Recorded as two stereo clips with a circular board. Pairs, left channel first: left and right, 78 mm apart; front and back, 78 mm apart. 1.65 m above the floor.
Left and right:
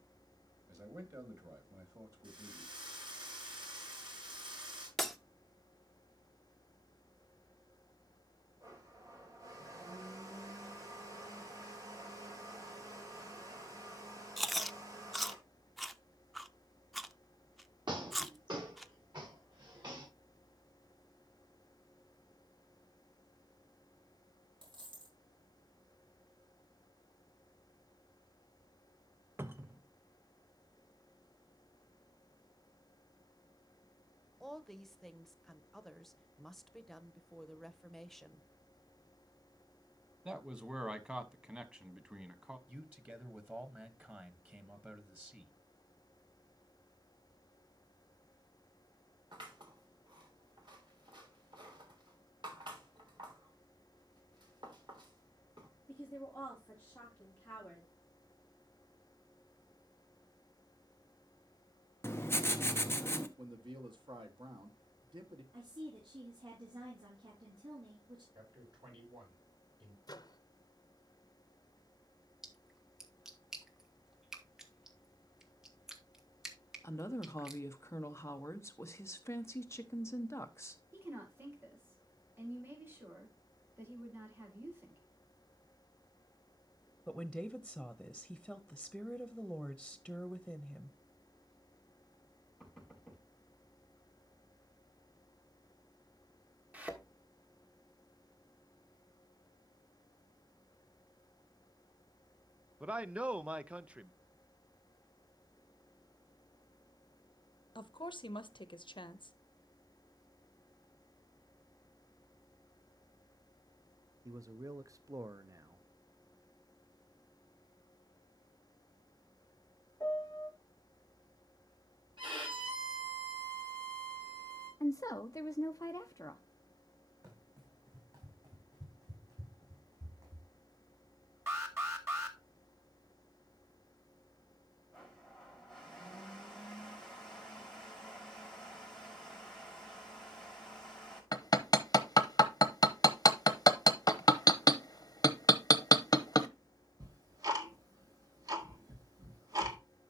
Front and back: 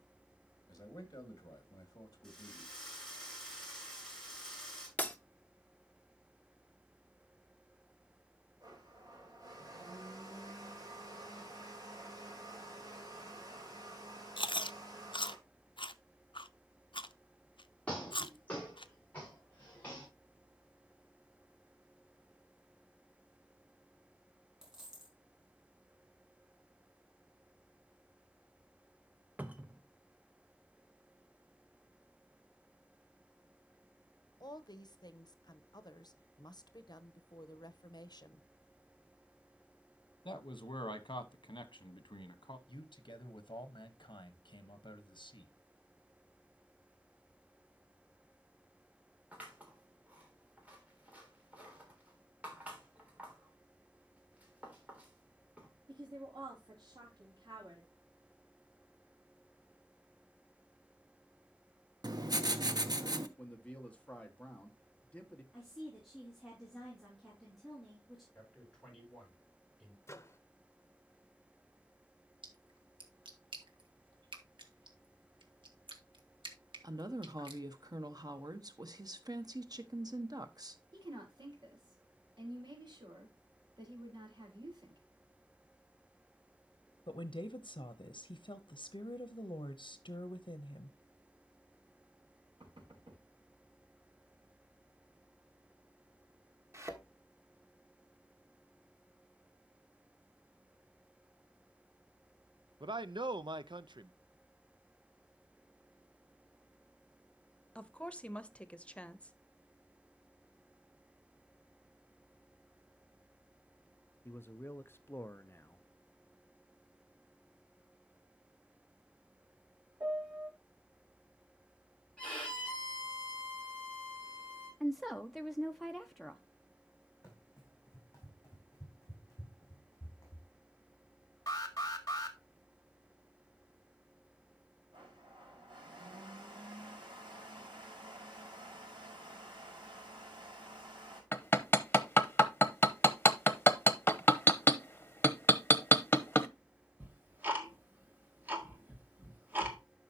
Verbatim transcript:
As I went down the drive, my thoughts were busy. All these things and others must be done before the Reformation. That was where I caught the connection between a cup. You, together with all mankind, came up out of the sea. Because they were all such shocking cowards. When the veal is fried brown, dip it in. I see that she has had designs on Captain Tilney, which... Chapter twenty-one. In... Another hobby of Colonel Howard's was his fancy chickens and ducks. He cannot think this, and you may be sure that he would not have you think. But when David saw this, he felt the Spirit of the Lord stir within him. But I know my country. Of course he must take his chance. He was a real explorer now. And so, there was no fight after all.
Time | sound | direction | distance
0.7 | a man speaking | 45° right | 2 m
2.2 | a drill | 85° right | 8 m
5.0 | breaking glass | 5° left | 0.9 m
8.6 | a blender | 135° right | 3.5 m
14.4 | chewing | straight ahead | 0.5 m
17.9 | footsteps | 75° right | 6 m
24.6 | a dropped coin | 100° right | 4.5 m
29.4 | a cupboard door | 125° right | 0.9 m
34.4 | a woman speaking | straight ahead | 0.8 m
40.2 | a man speaking | 15° right | 1.1 m
42.7 | a man speaking | 20° right | 1.2 m
49.3 | scissors | 110° right | 3.5 m
55.9 | a woman speaking | 155° left | 3 m
62.0 | writing | 145° left | 1.0 m
63.4 | a man speaking | 75° right | 1.7 m
65.5 | a woman speaking | 90° right | 3 m
68.3 | a man speaking | 80° right | 8.5 m
70.1 | a microwave | 55° left | 0.6 m
72.4 | a splash | 175° right | 1.6 m
76.8 | a woman speaking | 145° left | 1.1 m
80.9 | a woman speaking | 155° right | 4 m
87.1 | a woman speaking | straight ahead | 0.8 m
92.6 | knocking | 170° left | 5 m
96.7 | a thud | 155° right | 1.5 m
102.8 | a man speaking | 165° right | 0.6 m
107.8 | a woman speaking | 75° left | 0.7 m
114.2 | a man speaking | 55° right | 0.5 m
120.0 | a piano | 150° left | 3 m
122.2 | a violin | 75° right | 6 m
124.8 | a woman speaking | 90° left | 0.5 m
127.2 | running footsteps | 55° right | 7 m
131.5 | an alarm | 40° right | 1.8 m
134.9 | a blender | 170° left | 5 m
141.3 | hammering | 60° left | 0.8 m
147.0 | ticking | 120° right | 1.7 m